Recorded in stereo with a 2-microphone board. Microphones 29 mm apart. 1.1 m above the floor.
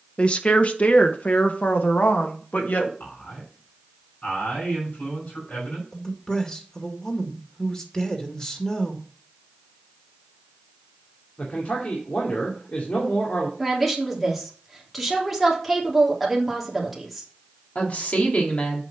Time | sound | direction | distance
0.2 | a woman speaking | 45° left (ahead or behind) | 0.9 m
3.0 | a man speaking | 80° left | 6 m
5.9 | a man speaking | 35° left (ahead or behind) | 1.9 m
11.4 | a man speaking | 55° left (ahead or behind) | 2.5 m
13.6 | a woman speaking | 5° right (ahead or behind) | 3 m
17.8 | a woman speaking | 50° left (ahead or behind) | 3 m